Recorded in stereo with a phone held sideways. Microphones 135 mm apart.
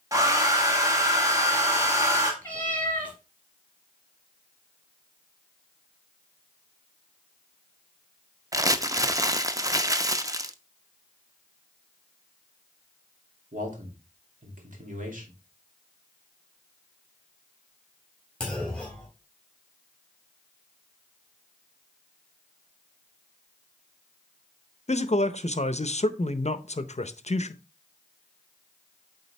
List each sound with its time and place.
0.1 s a hair dryer: 25° right (ahead or behind), 1.5 m
2.4 s a cat meowing: 15° left (ahead or behind), 2.5 m
8.5 s crumpling: 25° right (ahead or behind), 0.5 m
13.5 s a man speaking: 65° right (ahead or behind), 2 m
18.4 s a clunk: 5° left (ahead or behind), 2.5 m
24.9 s a man speaking: 55° left (ahead or behind), 0.6 m